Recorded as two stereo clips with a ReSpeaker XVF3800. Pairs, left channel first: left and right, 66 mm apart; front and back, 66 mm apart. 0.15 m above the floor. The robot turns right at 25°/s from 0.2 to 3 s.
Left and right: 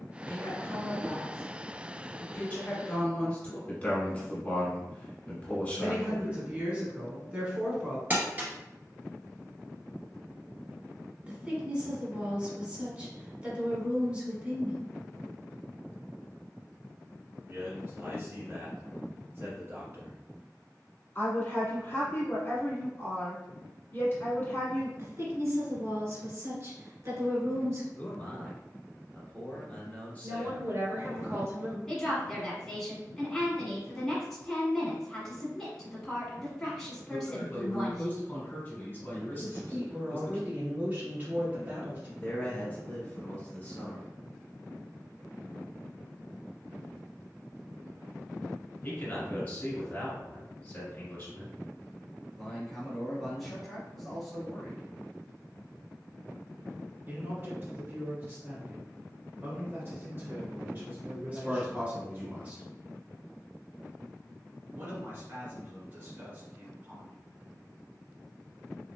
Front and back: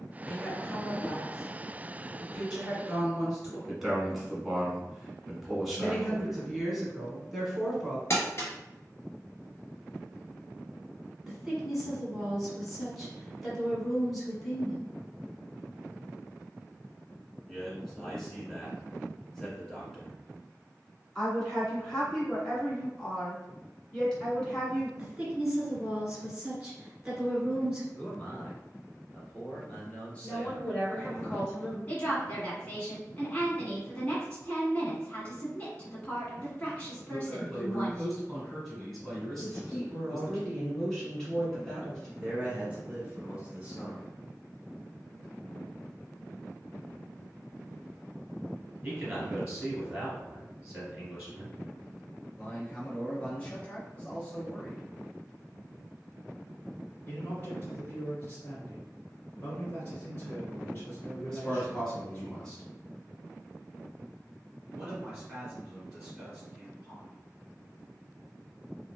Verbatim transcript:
And how about if you had gone once to a down into the bottom and pull a many shackle. hundreds of years ago, their forefathers. The thickness of the walls was such that there were rooms within them. Yes, I see that, said the doctor. I would have you happy wherever you are, yet I would have you. The thickness of the walls was such that there were rooms. Who am I? A poor unknown No one sailor. would ever have called him a. They dropped their vexation, and Anthony, for the next ten minutes, had to submit to the part of the fractious person who who won. imposed upon Hercules by His Eurystheus feet were was already in motion toward the battlefield. There I had to live for most of the summer. He cannot go to sea without one, said the Englishman. Flying Commodore von Schuttrak was also worried. In an object of the pure understanding, only that is internal which has no relation. As far as possible, you must. One of my spasms of disgust came upon me.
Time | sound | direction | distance
0.3 | a woman speaking | 40° left | 1.5 m
3.7 | a man speaking | 95° left | 1.2 m
5.8 | a woman speaking | 105° right | 1.1 m
8.1 | crumpling | 40° right | 1.6 m
11.3 | a woman speaking | 90° right | 1.3 m
17.5 | a man speaking | 80° right | 1.6 m
21.1 | a woman speaking | 75° left | 1.8 m
25.0 | a woman speaking | 105° right | 1.9 m
27.9 | a man speaking | 50° left | 1.4 m
30.2 | a woman speaking | 70° right | 1.9 m
31.9 | a woman speaking | 15° left | 1.5 m
37.1 | a man speaking | 85° left | 1.8 m
39.4 | a woman speaking | 75° right | 1.2 m
42.2 | a man speaking | 130° left | 1.8 m
48.8 | a man speaking | 110° left | 1.6 m
52.4 | a man speaking | 5° right | 1.1 m
57.1 | a man speaking | 55° right | 2.0 m
61.3 | a man speaking | 70° right | 1.5 m
64.7 | a man speaking | 95° right | 1.8 m